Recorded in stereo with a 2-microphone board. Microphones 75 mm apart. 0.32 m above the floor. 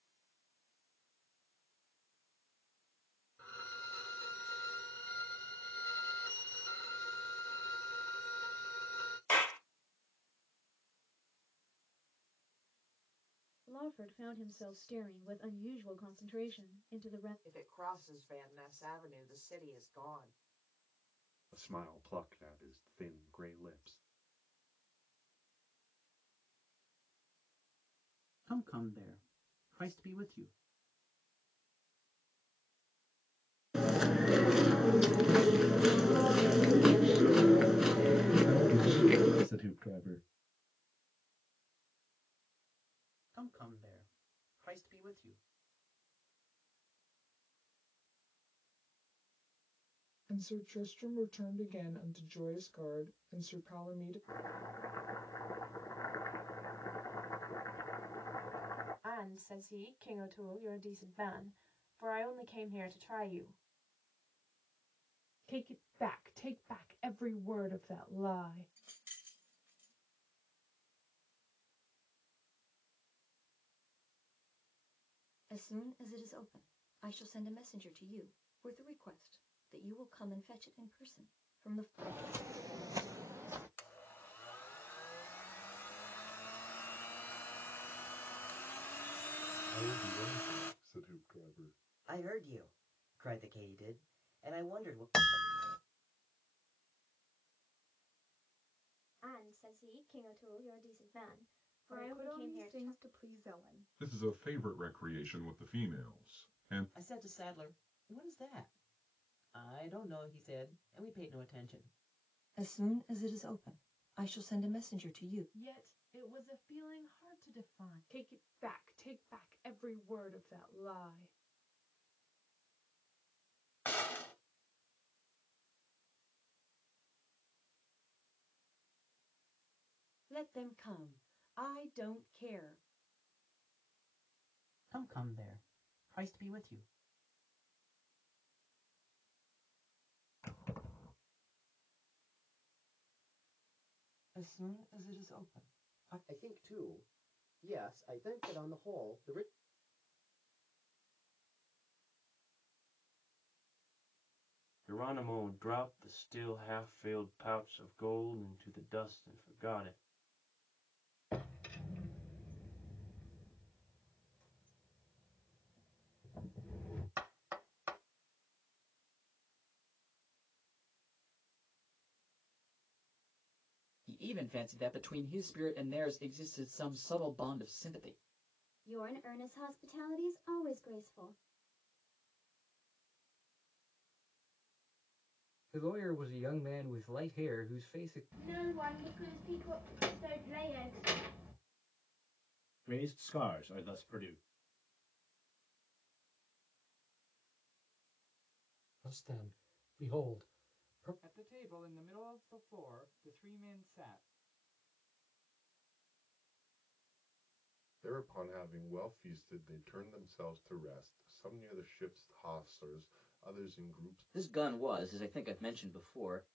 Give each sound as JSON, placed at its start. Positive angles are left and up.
{"t": 3.4, "sound": "a violin", "side_deg": 25, "distance_m": 1.4}
{"t": 9.3, "sound": "a clap", "side_deg": 25, "distance_m": 1.6}
{"t": 13.7, "sound": "a woman speaking", "side_deg": 15, "distance_m": 0.9}
{"t": 17.4, "sound": "a woman speaking", "side_deg": -20, "distance_m": 1.5}
{"t": 21.5, "sound": "a man speaking", "side_deg": -20, "distance_m": 0.9}
{"t": 28.5, "sound": "a man speaking", "side_deg": -30, "distance_m": 1.5}
{"t": 33.7, "sound": "chewing", "side_deg": -5, "distance_m": 0.6}
{"t": 38.5, "sound": "a man speaking", "side_deg": -15, "distance_m": 2.0}
{"t": 43.3, "sound": "a man speaking", "side_deg": -40, "distance_m": 1.2}
{"t": 50.3, "sound": "a woman speaking", "side_deg": 5, "distance_m": 0.9}
{"t": 54.3, "sound": "chopping", "side_deg": 55, "distance_m": 0.6}
{"t": 59.0, "sound": "a woman speaking", "side_deg": -20, "distance_m": 1.7}
{"t": 65.5, "sound": "a woman speaking", "side_deg": 10, "distance_m": 1.8}
{"t": 68.8, "sound": "keys jangling", "side_deg": -35, "distance_m": 0.9}
{"t": 75.5, "sound": "a woman speaking", "side_deg": 15, "distance_m": 0.9}
{"t": 82.0, "sound": "footsteps", "side_deg": -25, "distance_m": 0.8}
{"t": 83.8, "sound": "a blender", "side_deg": 30, "distance_m": 0.6}
{"t": 89.7, "sound": "a man speaking", "side_deg": 25, "distance_m": 1.9}
{"t": 92.1, "sound": "a man speaking", "side_deg": -40, "distance_m": 1.4}
{"t": 95.1, "sound": "a chime", "side_deg": 10, "distance_m": 0.8}
{"t": 99.2, "sound": "a woman speaking", "side_deg": -5, "distance_m": 1.6}
{"t": 101.9, "sound": "a woman speaking", "side_deg": -40, "distance_m": 1.1}
{"t": 104.0, "sound": "a man speaking", "side_deg": -15, "distance_m": 2.0}
{"t": 107.0, "sound": "a woman speaking", "side_deg": 10, "distance_m": 1.4}
{"t": 112.6, "sound": "a woman speaking", "side_deg": 10, "distance_m": 1.7}
{"t": 115.5, "sound": "a woman speaking", "side_deg": 35, "distance_m": 2.0}
{"t": 118.1, "sound": "a woman speaking", "side_deg": 10, "distance_m": 1.0}
{"t": 123.8, "sound": "a gunshot", "side_deg": 25, "distance_m": 1.2}
{"t": 130.3, "sound": "a woman speaking", "side_deg": 15, "distance_m": 0.9}
{"t": 134.9, "sound": "a man speaking", "side_deg": -40, "distance_m": 1.5}
{"t": 140.4, "sound": "keys jangling", "side_deg": 40, "distance_m": 1.8}
{"t": 144.3, "sound": "a woman speaking", "side_deg": 20, "distance_m": 2.0}
{"t": 146.3, "sound": "a man speaking", "side_deg": -35, "distance_m": 1.2}
{"t": 148.4, "sound": "a snare drum", "side_deg": -15, "distance_m": 1.9}
{"t": 154.9, "sound": "a man speaking", "side_deg": 35, "distance_m": 1.5}
{"t": 161.3, "sound": "a drawer", "side_deg": 20, "distance_m": 1.1}
{"t": 167.2, "sound": "knocking", "side_deg": -35, "distance_m": 0.9}
{"t": 174.1, "sound": "a man speaking", "side_deg": -20, "distance_m": 0.9}
{"t": 178.9, "sound": "a woman speaking", "side_deg": 25, "distance_m": 1.0}
{"t": 185.7, "sound": "a man speaking", "side_deg": 0, "distance_m": 1.6}
{"t": 188.3, "sound": "a child speaking", "side_deg": -25, "distance_m": 0.9}
{"t": 192.9, "sound": "a man speaking", "side_deg": 30, "distance_m": 1.6}
{"t": 199.0, "sound": "a man speaking", "side_deg": 10, "distance_m": 1.3}
{"t": 201.2, "sound": "a man speaking", "side_deg": -15, "distance_m": 2.0}
{"t": 208.0, "sound": "a man speaking", "side_deg": -15, "distance_m": 1.6}
{"t": 214.3, "sound": "a man speaking", "side_deg": -15, "distance_m": 0.9}